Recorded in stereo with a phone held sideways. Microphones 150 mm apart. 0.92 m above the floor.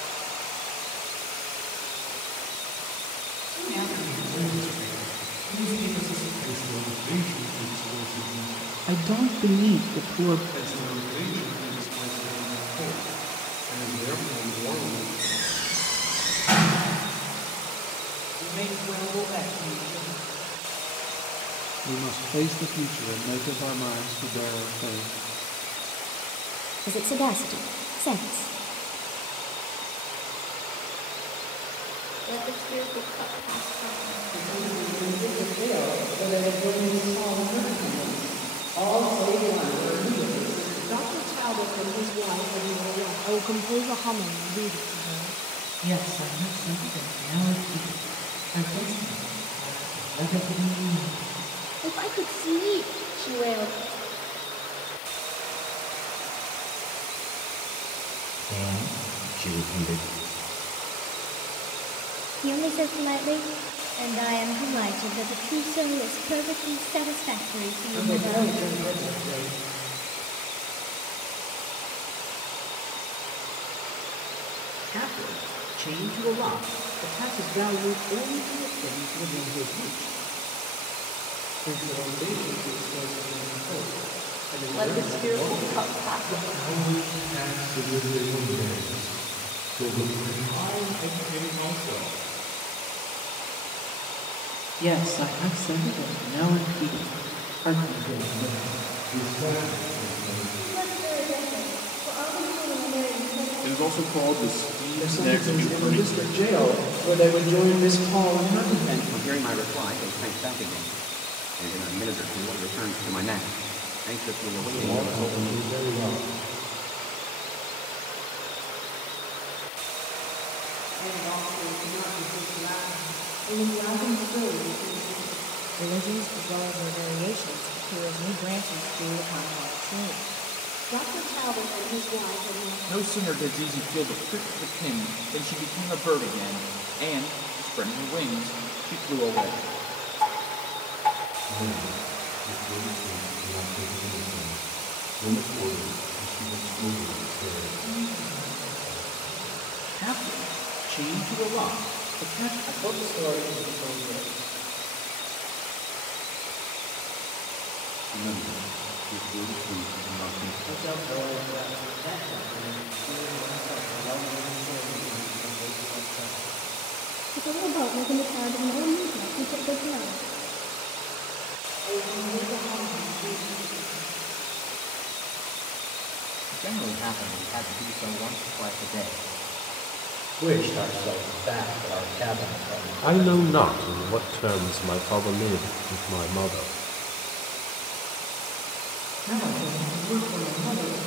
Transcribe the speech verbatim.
I don't believe the poor person and therefore moral. We may well go back to future. We must face the future and make up our minds to bear our faith. Is it sagacity? Sense? Let the spirit be cut past all save one were immediately. Doctor Talbot and his wife and his wife. I will compose a homily and read it to her. Yes, I have something. Now repeat it. Her destiny. Let it be me. If I could sleep, she wailed. And, she repeated. He only said politely, and I am delighted that the true soul is perfectly satisfactory to you, madame. Afterwards, chained to a rock, the passage valued only to the things within his reach. His foundations is spoken in hope, and let the spirit cup pass the hours pass the living days, so the time educating myself. Yes, I have said it, now repeat it. Hearken to it. It is also called the Steve's Neck Euphrates. District jail, where they would join Miss Paul and her defense. On hearing my reply, they sank back again. And in a minute or two, I returned to my nap, anxiously awaiting all the open very well. And also, not just loud. It was loud and still. Religions as well as their variations appear as new branches grew upon our tree. Doctor Talbot and his wife had no sooner did Zizi feel the prick of the pin than she became a bird again, and, spreading her wings, she flew away. After, chained to a rock, the cat I told the story in his own way. Remember, this will be true and not be true. Watch out for all of that. That's happening. It's all about making the child of no movement to take the ground. It generally happened we had to do so once or twice a day. Wished ourselves back at our cabin. I know not on what terms my father lived with my mother. Now I can work for my mother.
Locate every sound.
3.5 s a man speaking: 70° left (ahead or behind), 6 m
6.4 s a man speaking: 85° left, 3 m
8.9 s a man speaking: 30° right (ahead or behind), 0.5 m
10.5 s a man speaking: 25° left (ahead or behind), 3 m
15.2 s a door slam: 15° left (ahead or behind), 3.5 m
18.4 s a woman speaking: 15° left (ahead or behind), 2 m
21.9 s a man speaking: 45° left (ahead or behind), 0.7 m
26.9 s a woman speaking: 35° left (ahead or behind), 0.5 m
32.3 s a woman speaking: 80° left, 2 m
34.3 s a woman speaking: 50° left (ahead or behind), 5 m
40.9 s a woman speaking: 50° right (ahead or behind), 2.0 m
43.2 s a woman speaking: 25° right (ahead or behind), 0.6 m
45.8 s a woman speaking: 85° left, 2.5 m
51.8 s a woman speaking: 25° left (ahead or behind), 0.8 m
58.4 s a man speaking: 75° left (ahead or behind), 2.5 m
62.4 s a woman speaking: 55° right (ahead or behind), 0.7 m
67.9 s a man speaking: 10° right (ahead or behind), 3.5 m
74.8 s a man speaking: 60° right (ahead or behind), 0.9 m
81.7 s a man speaking: 30° left (ahead or behind), 3 m
84.7 s a woman speaking: centre (ahead or behind), 3.5 m
86.3 s a man speaking: 15° left (ahead or behind), 4.5 m
90.4 s a man speaking: 85° left, 3 m
94.8 s a woman speaking: 60° left (ahead or behind), 1.3 m
97.9 s a man speaking: 85° left, 7.5 m
100.6 s a woman speaking: 10° right (ahead or behind), 4.5 m
103.6 s a man speaking: 65° left (ahead or behind), 0.9 m
105.0 s a woman speaking: 35° left (ahead or behind), 2 m
109.1 s a man speaking: 5° left (ahead or behind), 1.3 m
114.6 s a man speaking: 30° right (ahead or behind), 3 m
121.0 s a woman speaking: 70° left (ahead or behind), 2 m
125.8 s a woman speaking: 55° right (ahead or behind), 0.6 m
130.9 s a woman speaking: 65° left (ahead or behind), 2 m
132.9 s a man speaking: 25° left (ahead or behind), 1.1 m
139.4 s dripping: 15° left (ahead or behind), 3.5 m
141.5 s a man speaking: 70° right (ahead or behind), 1.8 m
147.8 s a man speaking: 60° left (ahead or behind), 4 m
149.9 s a man speaking: 45° left (ahead or behind), 1.2 m
152.7 s a man speaking: 25° right (ahead or behind), 3.5 m
158.1 s a man speaking: 45° left (ahead or behind), 1.3 m
160.7 s a man speaking: 40° left (ahead or behind), 4.5 m
167.4 s a woman speaking: 45° left (ahead or behind), 1.2 m
171.8 s a woman speaking: 10° left (ahead or behind), 4 m
176.5 s a man speaking: 30° left (ahead or behind), 1.0 m
180.4 s a man speaking: 20° right (ahead or behind), 2.5 m
183.0 s a man speaking: 35° left (ahead or behind), 0.6 m
189.3 s a man speaking: 30° right (ahead or behind), 3 m